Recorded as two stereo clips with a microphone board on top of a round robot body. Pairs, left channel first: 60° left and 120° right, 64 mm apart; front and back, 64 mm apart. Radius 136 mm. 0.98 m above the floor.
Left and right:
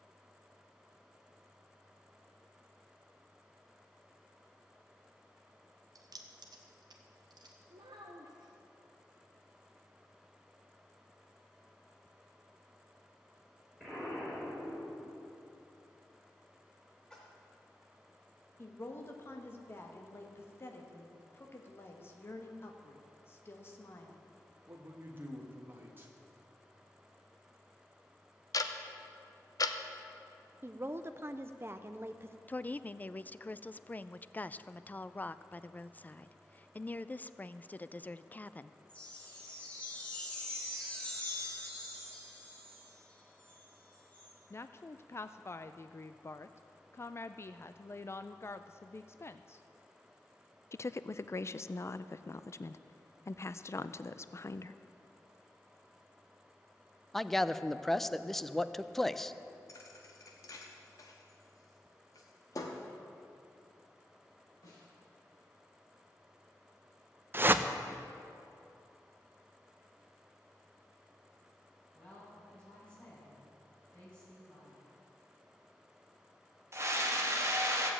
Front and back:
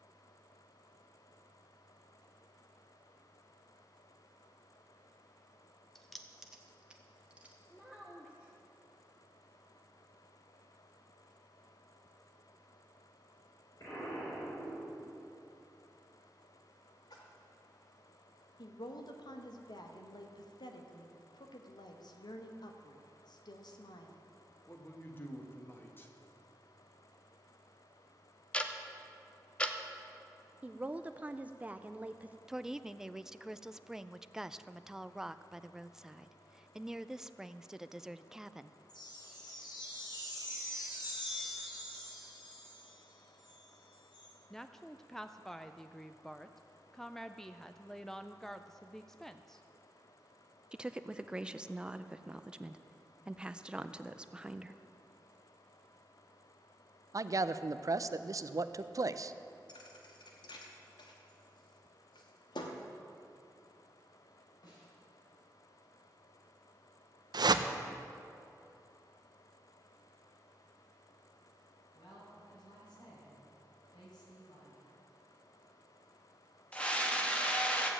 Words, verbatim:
He rolled upon his back and lay pathetically with crooked legs yearning upward, still smiling. What will you do with the night? He rolled upon his back and lay pathetically. Toward evening they reached a crystal spring which gushed from a tall rock by the roadside, and near this spring stood a deserted cabin. Naturally to pacify the aggrieved Barth, Comrade Behat laid on regardless of the expense. She took it with a gracious nod of acknowledgement and passed it on to those behind her. I gather from the press that this is what took place.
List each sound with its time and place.
6.0 s keys jangling: 85° right, 0.6 m; by 7.5 s 105° right, 1.5 m
7.7 s a child speaking: 85° right, 1.3 m
13.8 s an explosion: 30° right, 5.5 m
17.1 s a splash: 20° right, 0.8 m
18.6 s a woman speaking: 5° left, 1.4 m
24.7 s a man speaking: 60° right, 1.6 m
28.5 s ticking: 70° left, 0.9 m
30.6 s a woman speaking: 125° right, 0.6 m
32.5 s a woman speaking: 100° left, 0.5 m
38.9 s a chime: 15° right, 2.5 m
44.5 s a woman speaking: 80° left, 0.5 m
50.7 s a woman speaking: 105° left, 0.5 m
57.1 s a man speaking: 145° left, 0.5 m
59.7 s a thud: 20° left, 0.9 m
64.6 s a snare drum: 25° left, 4.5 m
67.3 s a whoosh: straight behind, 0.7 m
71.9 s a woman speaking: 15° right, 6 m
76.7 s a scream: 70° right, 2 m